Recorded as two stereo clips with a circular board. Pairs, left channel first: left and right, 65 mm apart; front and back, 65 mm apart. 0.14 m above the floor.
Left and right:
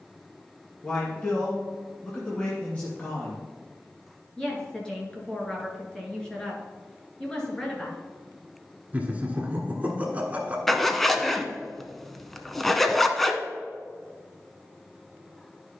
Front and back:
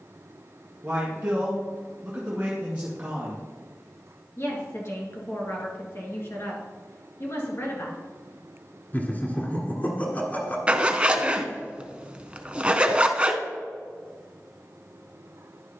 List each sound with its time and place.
0.8 s a man speaking: 130° left, 1.8 m
4.4 s a woman speaking: 15° left, 2.0 m
8.9 s laughter: 40° right, 1.4 m
10.7 s a zipper: 175° left, 0.6 m